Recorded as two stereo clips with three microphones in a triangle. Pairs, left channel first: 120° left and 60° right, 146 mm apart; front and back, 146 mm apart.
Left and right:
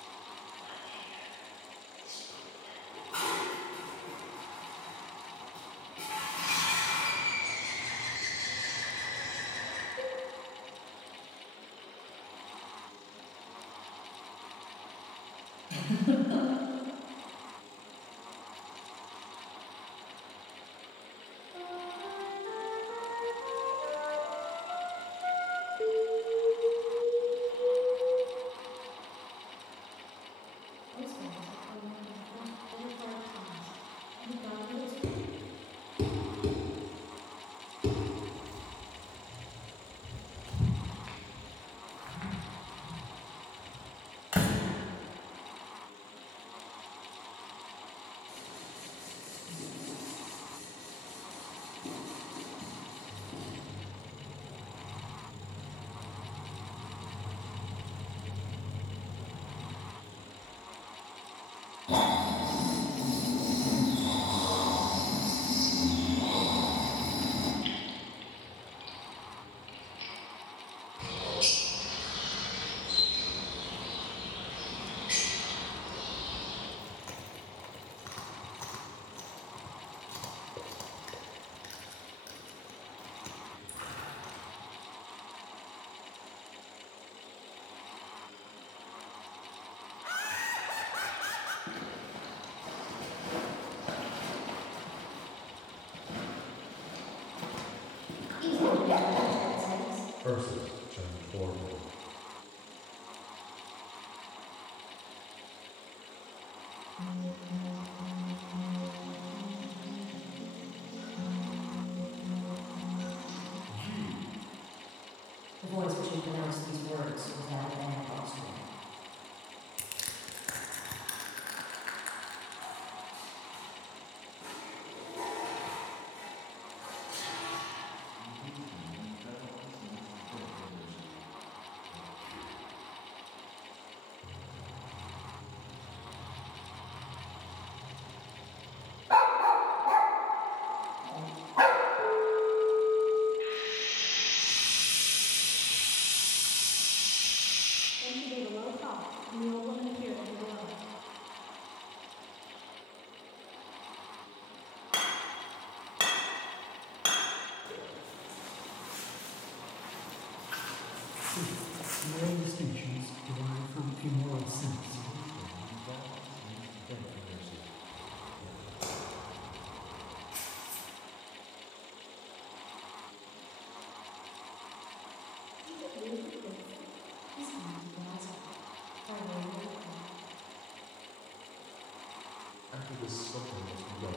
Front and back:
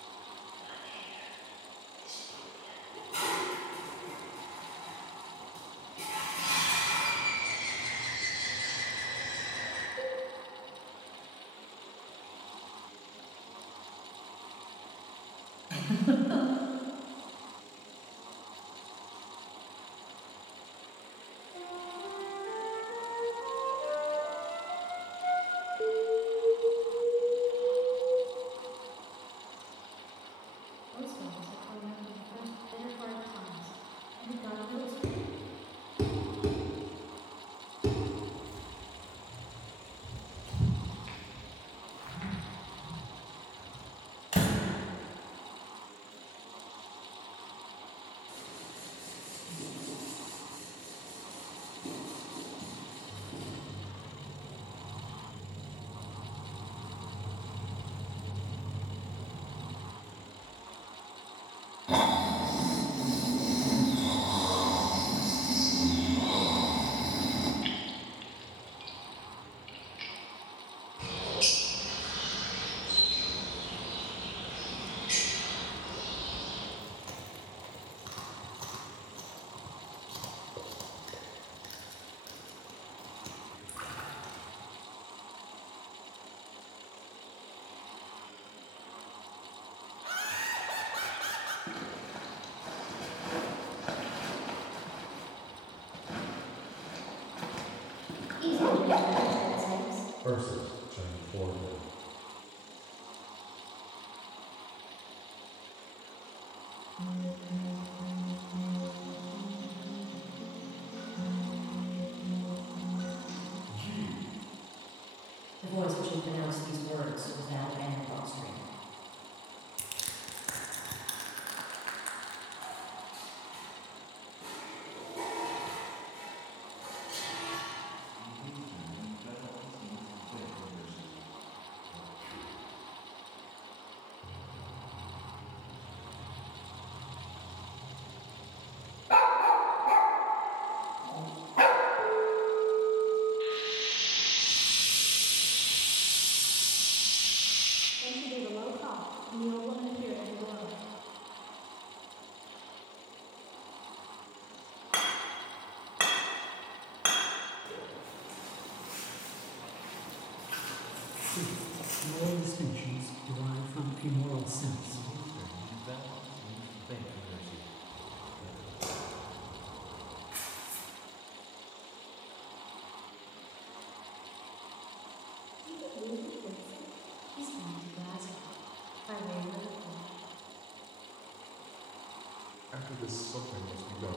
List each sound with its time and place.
0.6 s whispering: 175° right, 1.6 m
2.9 s dishes clattering: 40° left, 2.5 m
6.4 s a bird: 55° left, 1.7 m
10.0 s a cowbell: 65° left, 2.5 m
15.7 s a giggle: 100° left, 1.9 m
21.5 s a flute: 5° left, 1.3 m
25.8 s an alarm: 135° right, 1.0 m
30.9 s a woman speaking: 105° right, 1.3 m
35.0 s a thud: 115° right, 1.7 m
38.1 s footsteps: 160° left, 1.4 m; by 43.9 s 130° right, 3.5 m
44.3 s a door slam: 15° left, 1.5 m
48.3 s scissors: 175° right, 2.5 m
53.1 s footsteps: 15° left, 3 m; by 59.9 s 150° left, 1.0 m
60.0 s a cupboard door: 165° right, 2.5 m
61.9 s snoring: 95° left, 1.3 m
67.6 s keys jangling: 90° left, 1.0 m
71.0 s a bird: 20° left, 3.5 m
76.8 s chewing: straight behind, 1.0 m
83.7 s a splash: 85° right, 1.7 m
90.0 s laughter: straight behind, 1.0 m
91.7 s a zipper: 95° right, 1.4 m
98.4 s a woman speaking: 145° left, 1.9 m
100.2 s a man speaking: 145° right, 1.2 m
107.0 s a guitar: 70° left, 2 m
113.7 s a man speaking: 170° right, 1.5 m
115.6 s a woman speaking: 5° right, 2.5 m
119.8 s crushing: 135° left, 0.8 m
122.6 s dishes clattering: 135° right, 3 m
128.2 s a man speaking: 175° right, 2.5 m
132.2 s whispering: 70° left, 3.5 m
134.2 s footsteps: 85° left, 2.5 m; by 139.0 s 25° left, 4 m
139.1 s a dog barking: straight ahead, 1.0 m
142.0 s a bell: 170° right, 3.5 m
143.4 s frying: 50° left, 0.8 m
148.0 s a woman speaking: 175° left, 1.3 m
154.9 s hammering: 110° right, 1.8 m
157.7 s footsteps: 15° left, 3 m; by 162.3 s 35° left, 0.8 m
161.3 s a man speaking: 55° left, 1.0 m
164.8 s a man speaking: 110° left, 1.1 m
167.9 s a splash: 160° left, 1.7 m
170.3 s tearing paper: 105° left, 0.9 m
175.6 s a woman speaking: 40° left, 1.3 m
177.4 s a woman speaking: 95° left, 1.5 m
182.7 s a man speaking: 125° left, 1.1 m